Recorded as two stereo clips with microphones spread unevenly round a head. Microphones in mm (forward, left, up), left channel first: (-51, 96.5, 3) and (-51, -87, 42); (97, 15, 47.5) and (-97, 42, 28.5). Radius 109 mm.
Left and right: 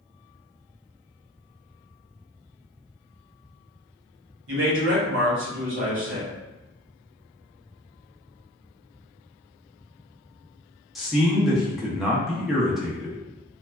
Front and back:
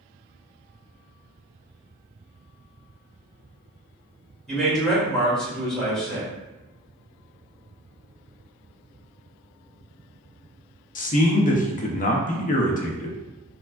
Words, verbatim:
You may direct Mark to do as I've said. Seeing that he could not be irritated,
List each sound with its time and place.
4.5 s a man speaking: 100° right, 1.2 m
10.9 s a man speaking: 15° left, 0.5 m